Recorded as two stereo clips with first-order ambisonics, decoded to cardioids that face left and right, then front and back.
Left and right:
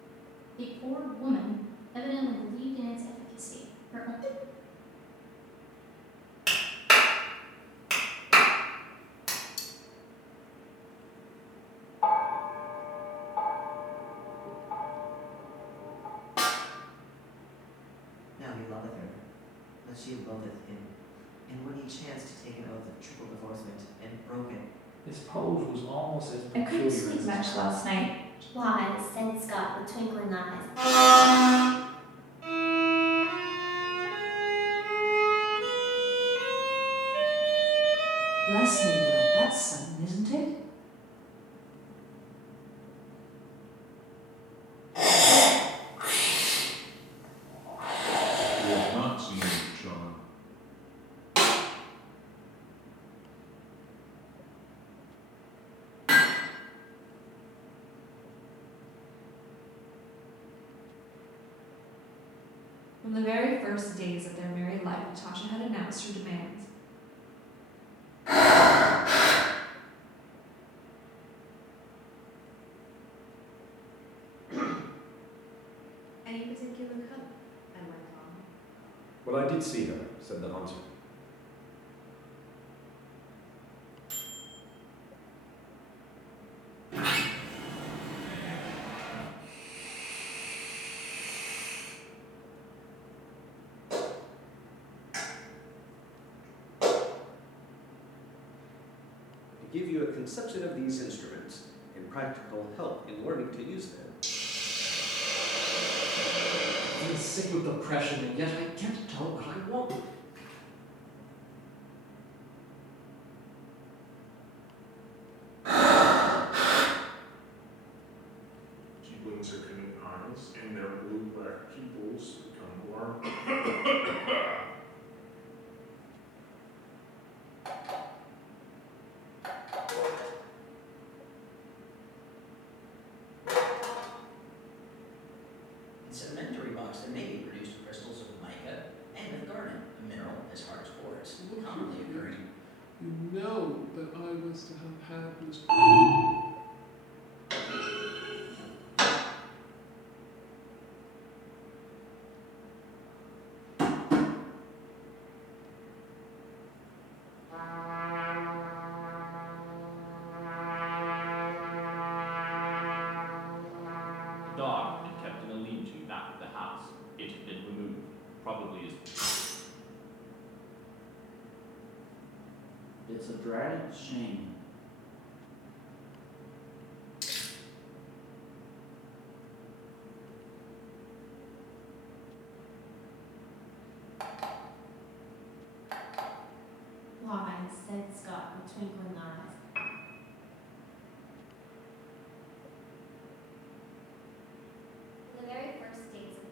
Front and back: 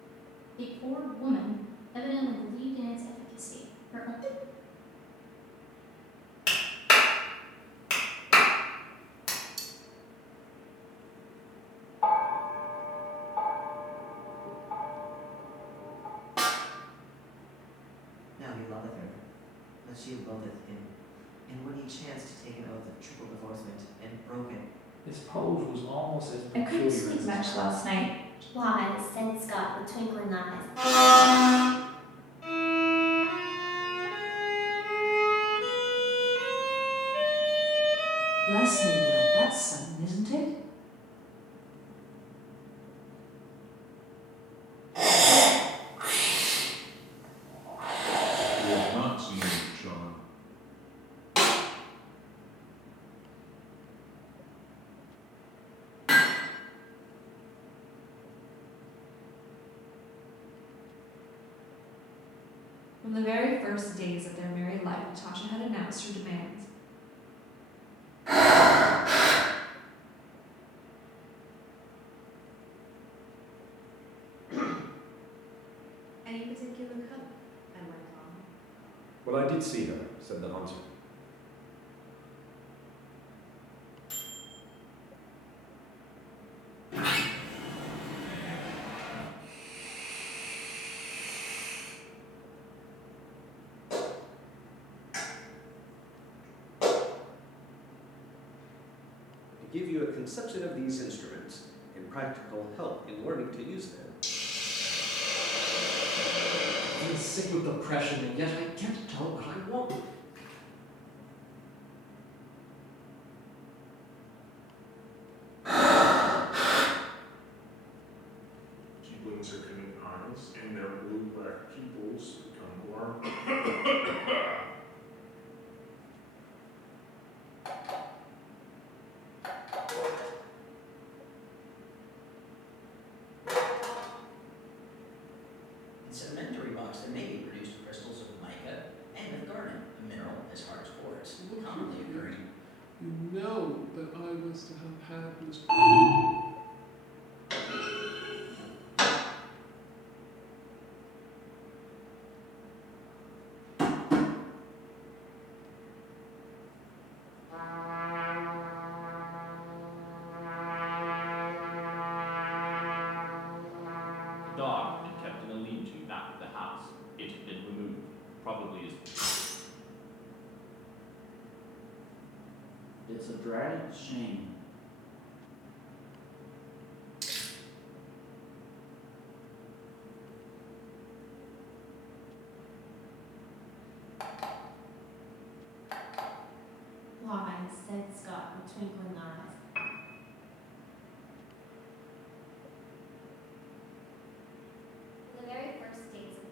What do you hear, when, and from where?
0.6 s a woman speaking: 15° right, 1.9 m
4.2 s a cowbell: 5° right, 1.6 m
6.5 s a clap: 5° right, 1.2 m
9.6 s cutlery clinking: 110° left, 0.6 m
12.0 s a bell: 45° left, 0.6 m
16.4 s a snare drum: 95° left, 1.0 m
18.4 s a man speaking: 165° left, 1.2 m
25.1 s a man speaking: 10° right, 0.8 m
26.5 s a woman speaking: 115° right, 1.1 m
28.5 s a woman speaking: 10° left, 1.2 m
30.8 s a blender: 55° left, 0.9 m
32.4 s a violin: 70° right, 0.5 m
38.5 s a woman speaking: 45° right, 1.3 m
45.0 s breathing: 125° left, 1.1 m
48.6 s a man speaking: 160° right, 1.0 m
51.4 s a snare drum: 60° right, 1.2 m
56.1 s hammering: 60° right, 0.9 m
63.0 s a woman speaking: 10° right, 0.8 m
68.3 s breathing: 110° left, 0.7 m
74.5 s a cough: 5° right, 0.6 m
76.2 s a woman speaking: 130° left, 0.6 m
79.3 s a man speaking: straight behind, 0.7 m
84.1 s a microwave: 65° right, 1.3 m
86.9 s a sliding door: 45° right, 0.8 m
89.4 s a hiss: 125° right, 0.9 m
93.9 s a clap: 45° right, 2.0 m
99.6 s a man speaking: 70° left, 0.5 m
104.2 s a hiss: 20° right, 0.7 m
106.8 s a man speaking: 30° right, 1.9 m
109.9 s a splash: 10° left, 1.5 m
115.7 s breathing: 85° right, 0.6 m
119.0 s a man speaking: 40° right, 1.8 m
123.2 s a cough: 15° right, 1.9 m
127.7 s an alarm clock: 20° right, 1.6 m
129.9 s dishes clattering: 70° left, 0.5 m
136.0 s a man speaking: 5° right, 1.8 m
141.4 s a woman speaking: 110° left, 0.6 m
145.7 s an alarm: 90° right, 1.1 m
147.5 s a clunk: 60° right, 1.4 m
153.8 s tapping: 85° right, 0.8 m
157.5 s a trumpet: 10° right, 1.4 m
164.5 s a man speaking: 20° right, 0.5 m
169.1 s a dropped coin: 5° left, 1.9 m
173.1 s a man speaking: 20° right, 1.9 m
177.2 s crumpling: 120° left, 0.7 m
184.2 s an alarm clock: 35° right, 0.6 m
187.2 s a woman speaking: 145° right, 1.2 m
189.8 s a piano: 55° left, 0.6 m
195.3 s a woman speaking: 10° left, 1.5 m